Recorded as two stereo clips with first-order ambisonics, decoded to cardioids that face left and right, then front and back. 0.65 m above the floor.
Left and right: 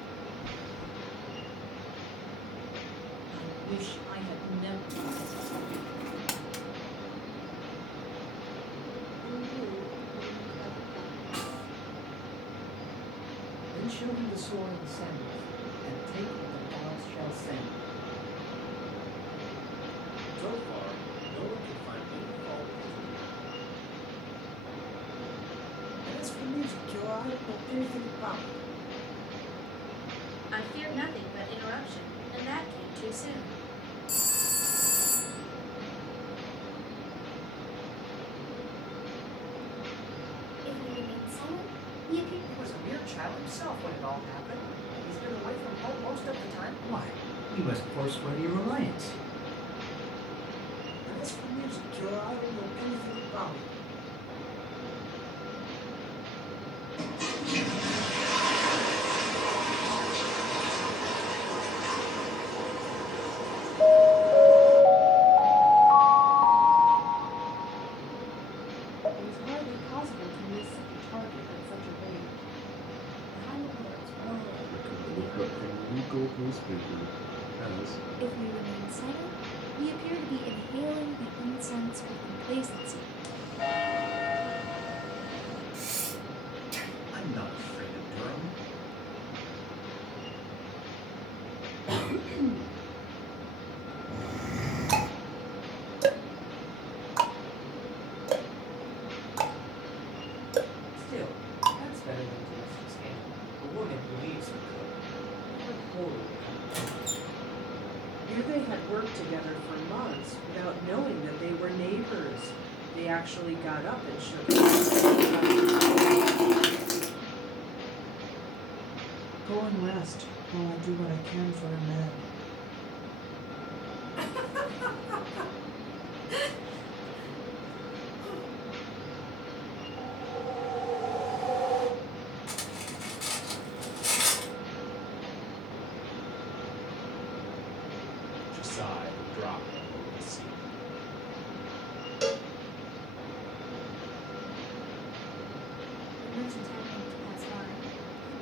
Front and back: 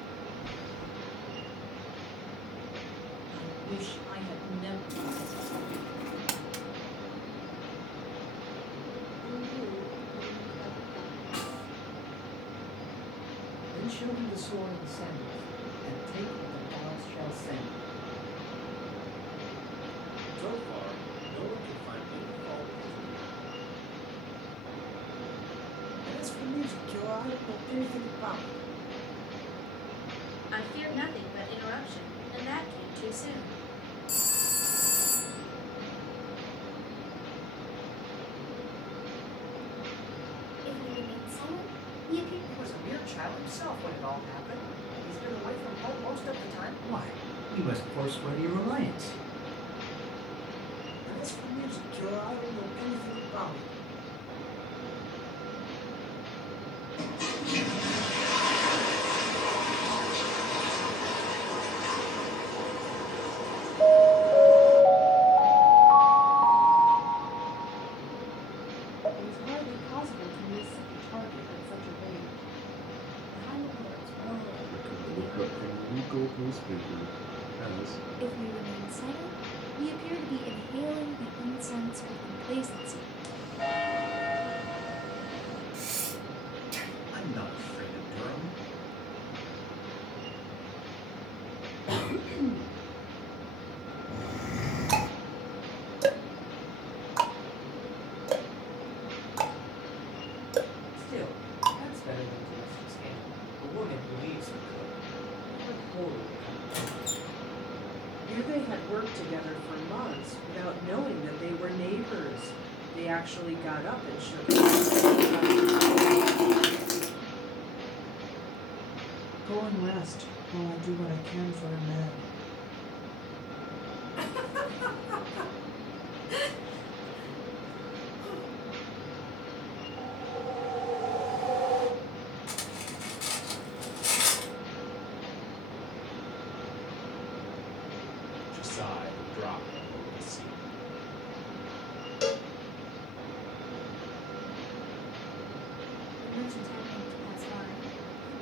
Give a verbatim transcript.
I wish I had never. Then show him the sword and the sandals, and take what the gods shall send. So far, no one can find any fault with his demeanor. And as for music, Killer, I don't know anything about it. I fear nothing but interruption, and that came too soon. If we remain silent, Yuki was a mere child himself when it all happened. He's been away from home most of the time. Why? You must forswear your alliance. And as for music, Killer, I don't know anything about it. Newspaper as if we remain silent, we appear to be inhaling the incense with complacency. I'm not afraid of Durham. Still, that's better than domestic scandal. A woman who leaves her cook. Here they had worked together for months without knowing that they were neighbors. They actually got up and shook hands. Go and rest while I do what I can for a man. Side drop over the sea. The merchant happened to pass by.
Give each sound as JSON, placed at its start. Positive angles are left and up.
{"t": 0.4, "sound": "chewing", "azimuth_deg": 110, "distance_m": 1.4}
{"t": 3.3, "sound": "a woman speaking", "azimuth_deg": -95, "distance_m": 0.9}
{"t": 4.9, "sound": "a splash", "azimuth_deg": -30, "distance_m": 3.5}
{"t": 6.3, "sound": "crumpling", "azimuth_deg": 170, "distance_m": 0.5}
{"t": 9.2, "sound": "a woman speaking", "azimuth_deg": -60, "distance_m": 1.4}
{"t": 11.3, "sound": "a snare drum", "azimuth_deg": -15, "distance_m": 2.0}
{"t": 13.7, "sound": "a man speaking", "azimuth_deg": -40, "distance_m": 1.5}
{"t": 20.4, "sound": "a man speaking", "azimuth_deg": -160, "distance_m": 1.5}
{"t": 26.1, "sound": "a man speaking", "azimuth_deg": 150, "distance_m": 0.9}
{"t": 30.5, "sound": "a woman speaking", "azimuth_deg": 0, "distance_m": 2.0}
{"t": 34.1, "sound": "a phone ringing", "azimuth_deg": 30, "distance_m": 1.0}
{"t": 40.6, "sound": "a woman speaking", "azimuth_deg": -5, "distance_m": 2.5}
{"t": 42.5, "sound": "a man speaking", "azimuth_deg": -30, "distance_m": 3.5}
{"t": 46.9, "sound": "a man speaking", "azimuth_deg": -165, "distance_m": 1.0}
{"t": 51.1, "sound": "a man speaking", "azimuth_deg": -10, "distance_m": 1.8}
{"t": 57.0, "sound": "a toilet flushing", "azimuth_deg": 5, "distance_m": 2.5}
{"t": 63.8, "sound": "an alarm", "azimuth_deg": 60, "distance_m": 1.7}
{"t": 69.2, "sound": "a woman speaking", "azimuth_deg": 25, "distance_m": 0.5}
{"t": 73.3, "sound": "a woman speaking", "azimuth_deg": 0, "distance_m": 3.0}
{"t": 74.7, "sound": "a man speaking", "azimuth_deg": -135, "distance_m": 0.7}
{"t": 78.2, "sound": "a woman speaking", "azimuth_deg": -110, "distance_m": 0.6}
{"t": 83.2, "sound": "a bell", "azimuth_deg": 70, "distance_m": 0.6}
{"t": 85.7, "sound": "breathing", "azimuth_deg": -140, "distance_m": 1.2}
{"t": 87.1, "sound": "a man speaking", "azimuth_deg": -5, "distance_m": 3.5}
{"t": 91.9, "sound": "a cough", "azimuth_deg": -10, "distance_m": 3.5}
{"t": 94.9, "sound": "ticking", "azimuth_deg": -130, "distance_m": 0.7}
{"t": 101.0, "sound": "a man speaking", "azimuth_deg": -15, "distance_m": 1.2}
{"t": 106.7, "sound": "a squeak", "azimuth_deg": -10, "distance_m": 1.0}
{"t": 108.3, "sound": "a woman speaking", "azimuth_deg": -95, "distance_m": 1.3}
{"t": 114.5, "sound": "a splash", "azimuth_deg": 25, "distance_m": 1.0}
{"t": 119.5, "sound": "a woman speaking", "azimuth_deg": -70, "distance_m": 0.6}
{"t": 124.2, "sound": "a giggle", "azimuth_deg": 5, "distance_m": 1.8}
{"t": 130.0, "sound": "a whoosh", "azimuth_deg": -150, "distance_m": 1.6}
{"t": 132.5, "sound": "cutlery clinking", "azimuth_deg": 20, "distance_m": 1.1}
{"t": 138.5, "sound": "a man speaking", "azimuth_deg": -40, "distance_m": 2.0}
{"t": 142.2, "sound": "a cowbell", "azimuth_deg": -5, "distance_m": 0.6}
{"t": 146.2, "sound": "a woman speaking", "azimuth_deg": -20, "distance_m": 3.0}